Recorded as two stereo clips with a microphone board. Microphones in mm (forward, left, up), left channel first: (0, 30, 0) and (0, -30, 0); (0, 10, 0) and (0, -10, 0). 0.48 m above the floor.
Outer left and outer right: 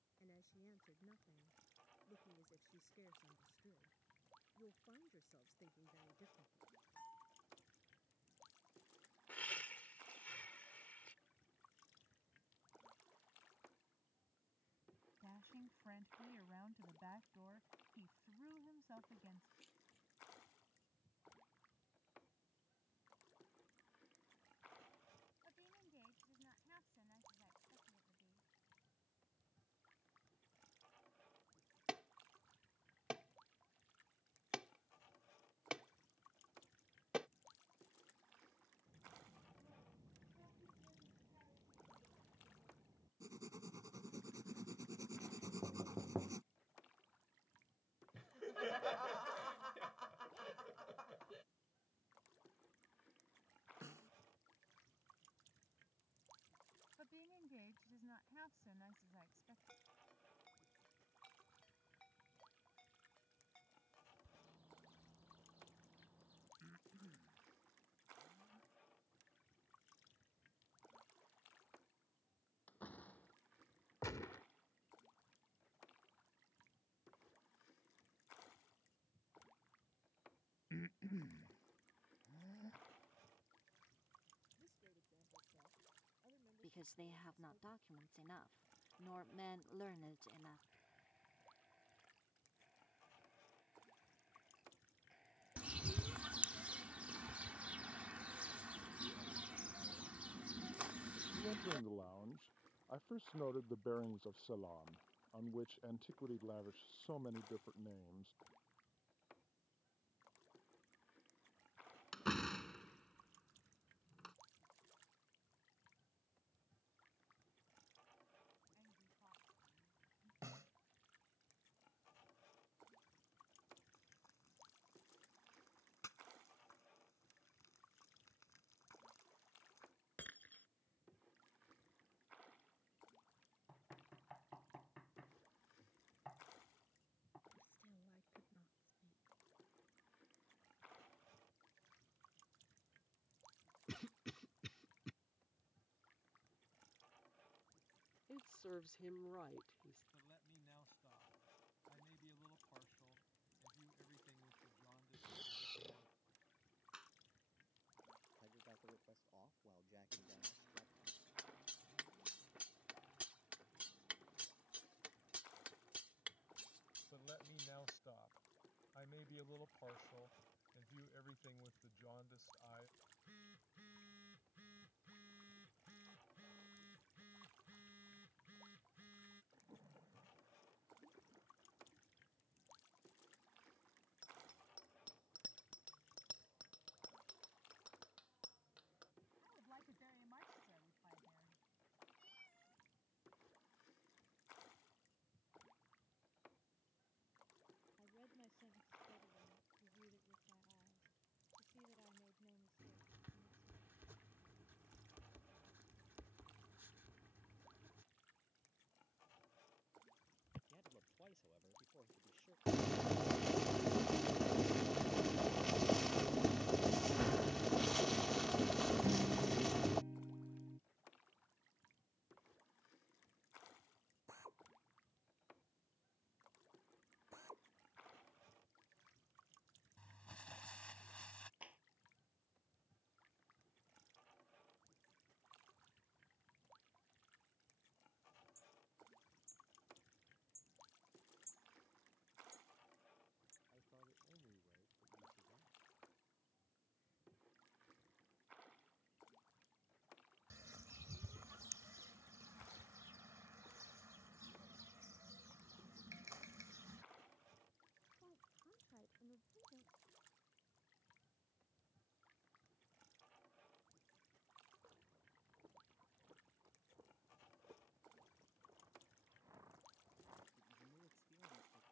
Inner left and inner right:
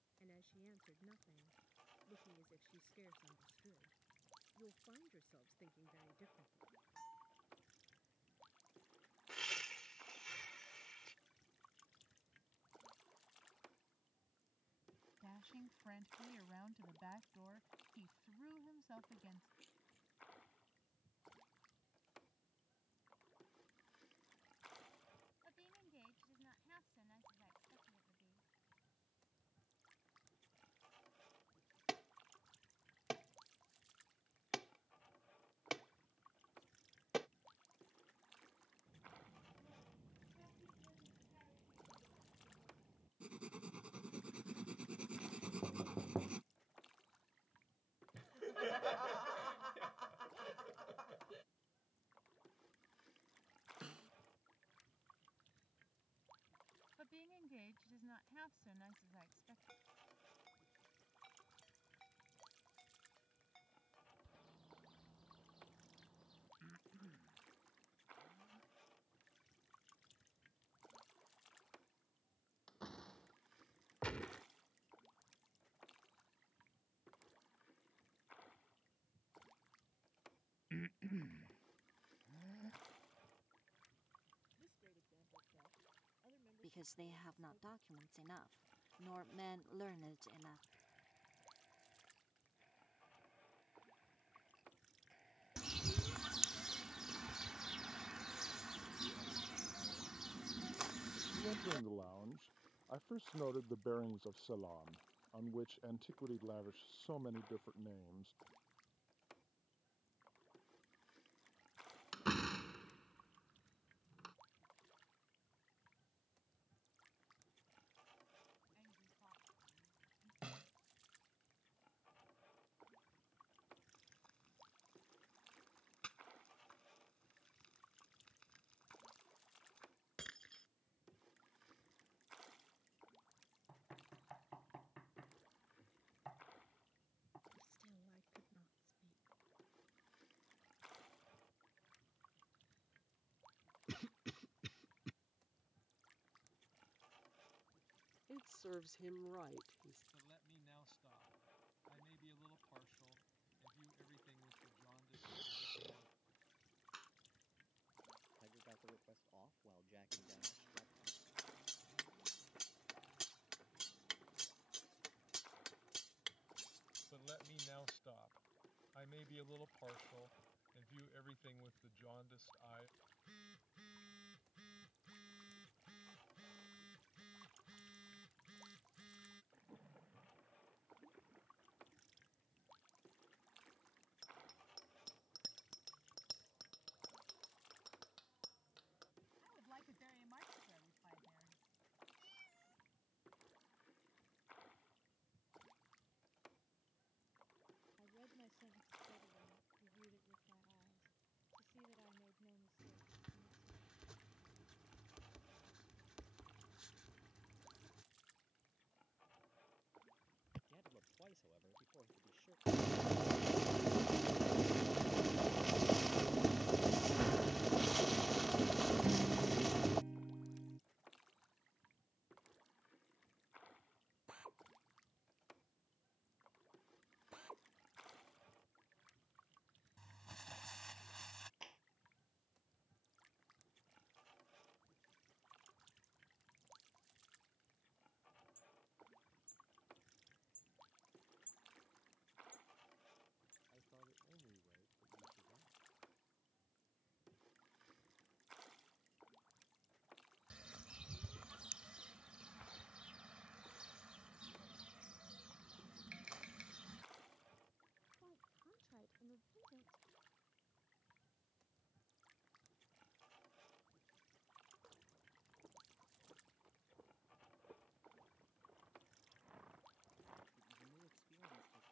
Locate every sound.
0.2 s a woman speaking: 65° left (ahead or behind)
7.0 s a bell: 30° left (ahead or behind)
9.3 s laughter: 30° left (ahead or behind)
15.2 s a woman speaking: 45° right (ahead or behind)
19.6 s keys jangling: centre (ahead or behind)
25.4 s a woman speaking: 50° right (ahead or behind)
31.9 s an alarm: 15° right (ahead or behind)
38.9 s a child speaking: 75° right (ahead or behind)
43.2 s writing: 75° right (ahead or behind)
45.4 s knocking: 30° right (ahead or behind)
48.1 s laughter: 10° right (ahead or behind)
53.8 s a snare drum: 60° right (ahead or behind)
57.0 s a woman speaking: 55° right (ahead or behind)
59.7 s a ringtone: 15° left (ahead or behind)
64.2 s a bird: 25° right (ahead or behind)
66.6 s breathing: 35° right (ahead or behind)
72.7 s a door slam: 25° left (ahead or behind)
74.0 s a gunshot: 65° left (ahead or behind)
80.7 s breathing: 70° left (ahead or behind)
84.6 s a woman speaking: 65° right (ahead or behind)
86.6 s a woman speaking: 20° left (ahead or behind)
90.7 s a blender: 5° right (ahead or behind)
95.6 s a bird: 25° right (ahead or behind)
101.3 s a man speaking: 20° left (ahead or behind)
112.1 s a door slam: 5° left (ahead or behind)
118.7 s a woman speaking: 60° right (ahead or behind)
120.4 s a snare drum: 65° right (ahead or behind)
123.9 s frying: 65° left (ahead or behind)
130.2 s breaking glass: 30° left (ahead or behind)
133.7 s knocking: centre (ahead or behind)
137.5 s a woman speaking: 35° left (ahead or behind)
143.9 s a cough: 5° left (ahead or behind)
148.3 s a woman speaking: 20° left (ahead or behind)
150.1 s a man speaking: 40° left (ahead or behind)
155.1 s a squeak: 5° left (ahead or behind)
156.9 s a clap: 10° right (ahead or behind)
158.4 s a man speaking: 70° right (ahead or behind)
160.1 s scissors: 25° right (ahead or behind)
167.1 s a man speaking: 70° left (ahead or behind)
173.0 s a phone buzzing: 35° right (ahead or behind)
179.5 s a splash: 75° right (ahead or behind)
184.2 s a bicycle bell: 20° right (ahead or behind)
189.4 s a woman speaking: 75° right (ahead or behind)
192.2 s a cat meowing: 20° left (ahead or behind)
198.0 s a woman speaking: 15° left (ahead or behind)
202.8 s writing: 35° right (ahead or behind)
207.0 s a thud: 30° right (ahead or behind)
210.7 s a man speaking: 5° left (ahead or behind)
212.7 s boiling: 5° left (ahead or behind)
219.0 s a guitar: 50° right (ahead or behind)
224.3 s a drill: 60° right (ahead or behind)
230.0 s crumpling: 20° left (ahead or behind)
231.6 s a clap: 25° right (ahead or behind)
238.6 s hammering: 80° right
243.7 s a man speaking: 75° right (ahead or behind)
250.5 s a bird: 55° right (ahead or behind)
256.1 s tapping: 65° right (ahead or behind)
258.2 s a woman speaking: 35° left (ahead or behind)
264.8 s breathing: 60° right (ahead or behind)
270.6 s a man speaking: 50° right (ahead or behind)